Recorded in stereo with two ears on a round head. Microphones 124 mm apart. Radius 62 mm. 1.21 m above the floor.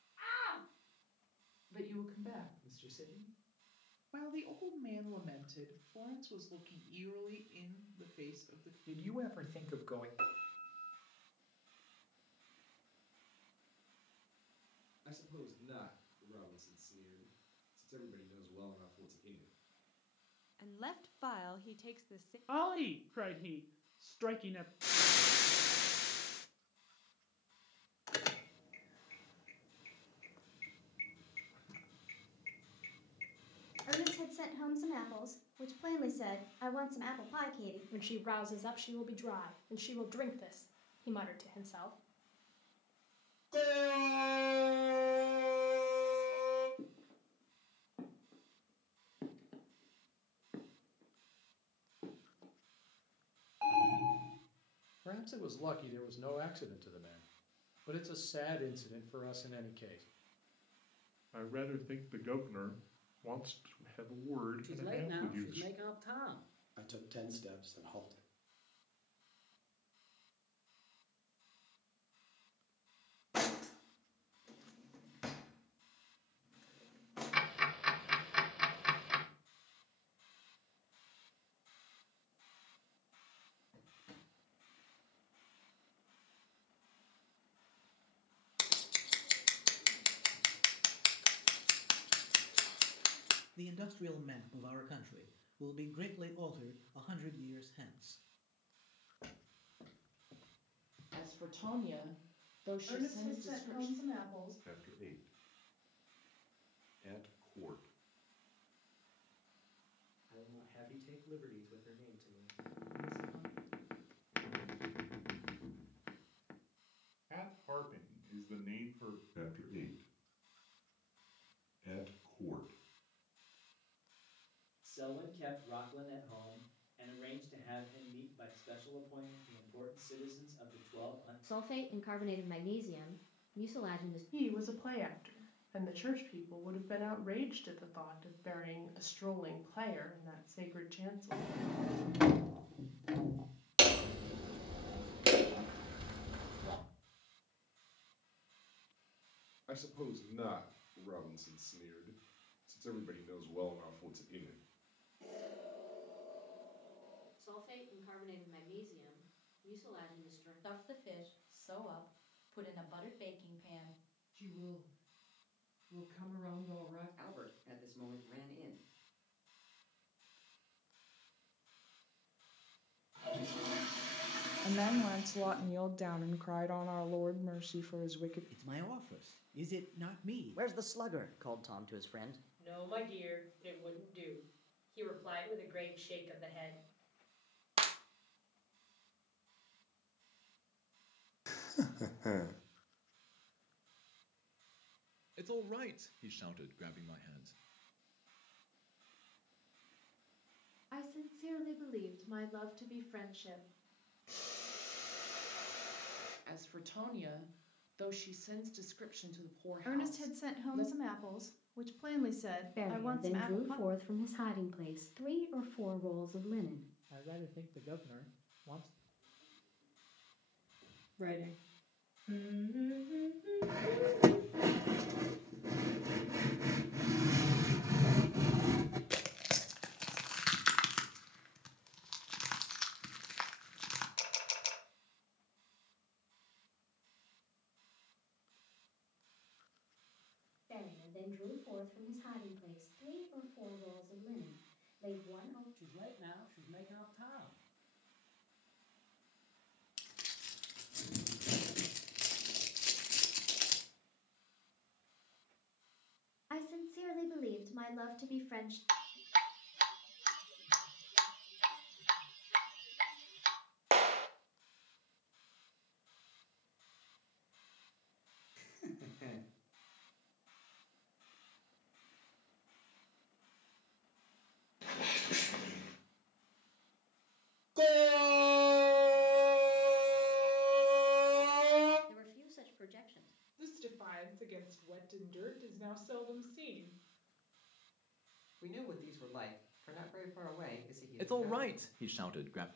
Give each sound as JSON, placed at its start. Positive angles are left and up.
{"t": 0.2, "sound": "a shout", "side_deg": 30, "distance_m": 1.6}
{"t": 1.7, "sound": "a woman speaking", "side_deg": -5, "distance_m": 4.0}
{"t": 4.1, "sound": "a woman speaking", "side_deg": -50, "distance_m": 1.0}
{"t": 8.9, "sound": "a man speaking", "side_deg": 5, "distance_m": 1.8}
{"t": 10.2, "sound": "a piano", "side_deg": -65, "distance_m": 1.2}
{"t": 15.1, "sound": "a man speaking", "side_deg": -40, "distance_m": 2.5}
{"t": 20.6, "sound": "a woman speaking", "side_deg": 30, "distance_m": 0.5}
{"t": 22.5, "sound": "a woman speaking", "side_deg": 0, "distance_m": 0.6}
{"t": 24.8, "sound": "frying", "side_deg": 85, "distance_m": 0.5}
{"t": 28.1, "sound": "an alarm", "side_deg": 25, "distance_m": 0.7}
{"t": 33.9, "sound": "a woman speaking", "side_deg": 25, "distance_m": 1.6}
{"t": 37.9, "sound": "a woman speaking", "side_deg": 25, "distance_m": 1.4}
{"t": 43.5, "sound": "a shout", "side_deg": 5, "distance_m": 4.5}
{"t": 46.8, "sound": "footsteps", "side_deg": 20, "distance_m": 3.5}
{"t": 53.6, "sound": "an alarm", "side_deg": -15, "distance_m": 2.5}
{"t": 55.0, "sound": "a man speaking", "side_deg": 30, "distance_m": 1.3}
{"t": 61.3, "sound": "a man speaking", "side_deg": -10, "distance_m": 1.2}
{"t": 64.6, "sound": "a man speaking", "side_deg": -70, "distance_m": 0.9}
{"t": 66.8, "sound": "a man speaking", "side_deg": -35, "distance_m": 1.3}
{"t": 73.3, "sound": "cutlery clinking", "side_deg": 0, "distance_m": 0.6}
{"t": 77.3, "sound": "ticking", "side_deg": -5, "distance_m": 1.0}
{"t": 83.7, "sound": "a drawer", "side_deg": 20, "distance_m": 2.5}
{"t": 88.6, "sound": "scissors", "side_deg": 35, "distance_m": 0.7}
{"t": 93.6, "sound": "a man speaking", "side_deg": -45, "distance_m": 0.9}
{"t": 99.2, "sound": "footsteps", "side_deg": 20, "distance_m": 5.0}
{"t": 101.1, "sound": "a woman speaking", "side_deg": -35, "distance_m": 1.3}
{"t": 102.9, "sound": "a woman speaking", "side_deg": -20, "distance_m": 4.5}
{"t": 104.7, "sound": "a man speaking", "side_deg": -5, "distance_m": 2.0}
{"t": 110.3, "sound": "a man speaking", "side_deg": 5, "distance_m": 3.5}
{"t": 112.5, "sound": "a squeak", "side_deg": 15, "distance_m": 0.5}
{"t": 117.3, "sound": "a man speaking", "side_deg": -55, "distance_m": 1.4}
{"t": 119.3, "sound": "a man speaking", "side_deg": 45, "distance_m": 4.0}
{"t": 124.8, "sound": "a man speaking", "side_deg": 45, "distance_m": 3.5}
{"t": 131.4, "sound": "a woman speaking", "side_deg": 65, "distance_m": 0.8}
{"t": 134.3, "sound": "a woman speaking", "side_deg": 15, "distance_m": 2.0}
{"t": 141.3, "sound": "a sliding door", "side_deg": -5, "distance_m": 0.9}
{"t": 143.8, "sound": "hammering", "side_deg": -35, "distance_m": 1.0}
{"t": 149.7, "sound": "a man speaking", "side_deg": 15, "distance_m": 2.5}
{"t": 155.2, "sound": "an explosion", "side_deg": 0, "distance_m": 4.5}
{"t": 157.4, "sound": "a woman speaking", "side_deg": 40, "distance_m": 4.0}
{"t": 160.6, "sound": "a woman speaking", "side_deg": 35, "distance_m": 2.5}
{"t": 164.3, "sound": "a woman speaking", "side_deg": -5, "distance_m": 4.0}
{"t": 167.2, "sound": "a man speaking", "side_deg": -15, "distance_m": 2.5}
{"t": 173.2, "sound": "a toilet flushing", "side_deg": -40, "distance_m": 2.5}
{"t": 174.6, "sound": "a woman speaking", "side_deg": 5, "distance_m": 1.0}
{"t": 178.5, "sound": "a man speaking", "side_deg": -50, "distance_m": 0.5}
{"t": 180.6, "sound": "a man speaking", "side_deg": -25, "distance_m": 0.6}
{"t": 182.6, "sound": "a woman speaking", "side_deg": -5, "distance_m": 4.5}
{"t": 187.8, "sound": "a clap", "side_deg": -40, "distance_m": 0.6}
{"t": 191.5, "sound": "laughter", "side_deg": 20, "distance_m": 0.5}
{"t": 195.4, "sound": "a man speaking", "side_deg": -70, "distance_m": 0.5}
{"t": 200.9, "sound": "a woman speaking", "side_deg": -5, "distance_m": 2.5}
{"t": 204.3, "sound": "boiling", "side_deg": 20, "distance_m": 2.5}
{"t": 206.5, "sound": "a woman speaking", "side_deg": -75, "distance_m": 0.8}
{"t": 209.8, "sound": "a woman speaking", "side_deg": 5, "distance_m": 1.5}
{"t": 212.8, "sound": "a woman speaking", "side_deg": 10, "distance_m": 1.3}
{"t": 217.1, "sound": "a man speaking", "side_deg": -30, "distance_m": 0.6}
{"t": 219.0, "sound": "writing", "side_deg": -70, "distance_m": 1.0}
{"t": 222.3, "sound": "singing", "side_deg": -5, "distance_m": 4.0}
{"t": 223.6, "sound": "cutlery clinking", "side_deg": -20, "distance_m": 0.5}
{"t": 229.1, "sound": "tearing paper", "side_deg": 5, "distance_m": 0.8}
{"t": 234.2, "sound": "a camera shutter", "side_deg": 40, "distance_m": 1.3}
{"t": 240.7, "sound": "a woman speaking", "side_deg": 25, "distance_m": 4.5}
{"t": 245.8, "sound": "a man speaking", "side_deg": -55, "distance_m": 1.3}
{"t": 250.0, "sound": "crumpling", "side_deg": 60, "distance_m": 1.1}
{"t": 256.5, "sound": "a woman speaking", "side_deg": 15, "distance_m": 1.8}
{"t": 258.9, "sound": "dripping", "side_deg": -60, "distance_m": 0.6}
{"t": 263.9, "sound": "a clap", "side_deg": -45, "distance_m": 0.5}
{"t": 268.6, "sound": "laughter", "side_deg": 75, "distance_m": 1.4}
{"t": 274.8, "sound": "a sneeze", "side_deg": 60, "distance_m": 0.9}
{"t": 277.8, "sound": "a shout", "side_deg": -35, "distance_m": 1.3}
{"t": 282.1, "sound": "a woman speaking", "side_deg": 65, "distance_m": 1.3}
{"t": 283.6, "sound": "a woman speaking", "side_deg": -35, "distance_m": 1.8}
{"t": 288.6, "sound": "a man speaking", "side_deg": 15, "distance_m": 2.5}
{"t": 291.2, "sound": "a man speaking", "side_deg": -10, "distance_m": 0.7}